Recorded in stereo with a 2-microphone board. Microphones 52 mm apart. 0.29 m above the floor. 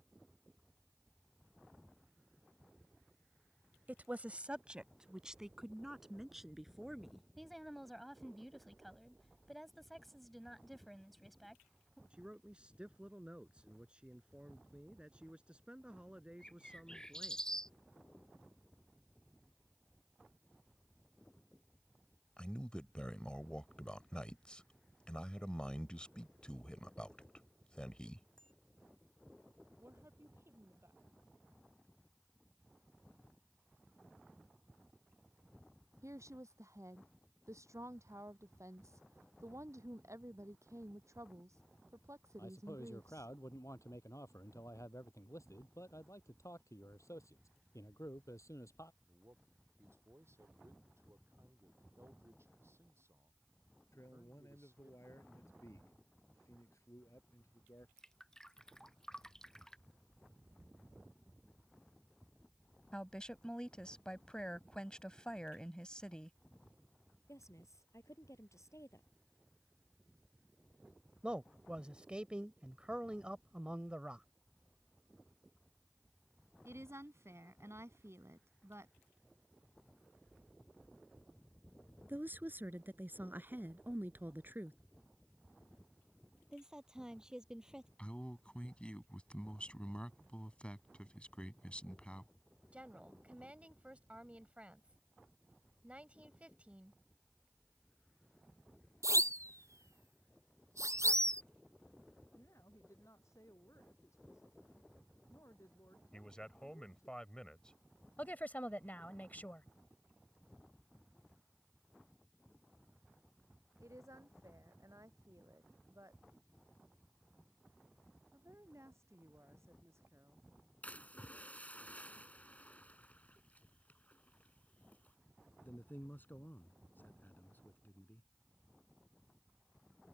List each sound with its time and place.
3.9 s a woman speaking: 35° right (ahead or behind); by 7.3 s centre (ahead or behind)
7.4 s a woman speaking: centre (ahead or behind)
12.1 s a man speaking: 20° right (ahead or behind)
16.4 s a bird: 15° left (ahead or behind)
22.4 s a man speaking: 20° left (ahead or behind)
28.4 s a bicycle bell: 15° left (ahead or behind)
29.8 s a woman speaking: 60° right (ahead or behind)
36.0 s a woman speaking: 75° right (ahead or behind)
42.4 s a man speaking: 80° left
49.0 s a man speaking: 60° right (ahead or behind)
53.9 s a man speaking: 75° left (ahead or behind)
58.0 s dripping: 15° left (ahead or behind)
62.9 s a woman speaking: 20° left (ahead or behind)
67.3 s a woman speaking: 80° left
71.2 s a man speaking: 20° right (ahead or behind)
76.7 s a woman speaking: 60° right (ahead or behind)
82.1 s a woman speaking: 40° right (ahead or behind)
86.5 s a woman speaking: 10° right (ahead or behind)
88.0 s a man speaking: 25° left (ahead or behind)
92.7 s a woman speaking: 25° right (ahead or behind)
99.0 s a siren: 85° right; by 101.4 s 70° right (ahead or behind)
102.3 s a woman speaking: 75° left (ahead or behind)
106.1 s a man speaking: 20° left (ahead or behind)
108.2 s a woman speaking: 35° left (ahead or behind)
113.8 s a woman speaking: 85° right
118.3 s a woman speaking: 60° right (ahead or behind)
120.8 s a splash: 25° left (ahead or behind)
125.6 s a man speaking: 40° left (ahead or behind)